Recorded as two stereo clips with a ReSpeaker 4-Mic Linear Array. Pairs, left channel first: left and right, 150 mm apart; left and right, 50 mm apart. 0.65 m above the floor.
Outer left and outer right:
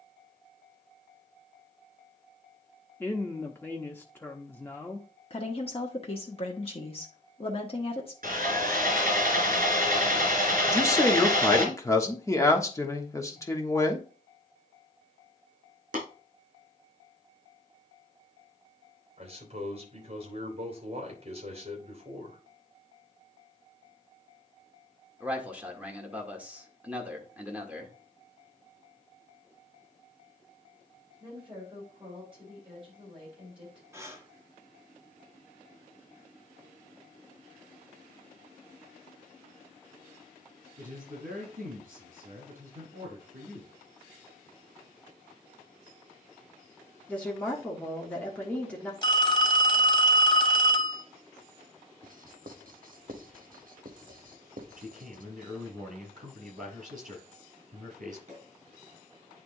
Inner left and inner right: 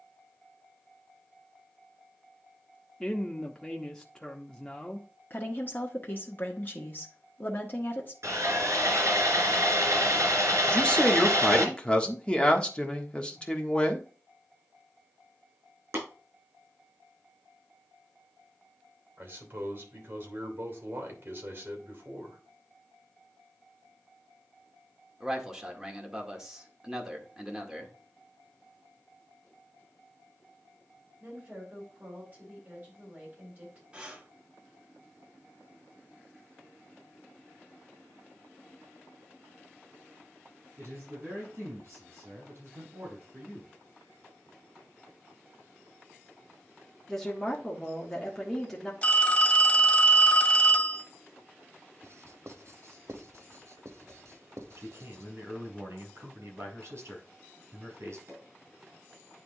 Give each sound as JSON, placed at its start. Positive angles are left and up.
{"t": 3.0, "sound": "a woman speaking", "side_deg": 15, "distance_m": 0.7}
{"t": 5.3, "sound": "a woman speaking", "side_deg": 40, "distance_m": 1.3}
{"t": 8.2, "sound": "sawing", "side_deg": -65, "distance_m": 3.0}
{"t": 10.7, "sound": "a man speaking", "side_deg": 20, "distance_m": 1.3}
{"t": 15.9, "sound": "tapping", "side_deg": -60, "distance_m": 5.5}
{"t": 19.2, "sound": "a man speaking", "side_deg": -45, "distance_m": 3.0}
{"t": 25.2, "sound": "a man speaking", "side_deg": -10, "distance_m": 1.6}
{"t": 31.2, "sound": "a woman speaking", "side_deg": -35, "distance_m": 3.5}
{"t": 33.9, "sound": "breathing", "side_deg": -20, "distance_m": 1.4}
{"t": 40.8, "sound": "a man speaking", "side_deg": -65, "distance_m": 4.5}
{"t": 47.1, "sound": "a woman speaking", "side_deg": 10, "distance_m": 1.6}
{"t": 49.0, "sound": "a phone ringing", "side_deg": 30, "distance_m": 1.2}
{"t": 52.0, "sound": "writing", "side_deg": -70, "distance_m": 0.8}
{"t": 54.8, "sound": "a man speaking", "side_deg": -65, "distance_m": 4.5}
{"t": 58.3, "sound": "a pop", "side_deg": -55, "distance_m": 4.5}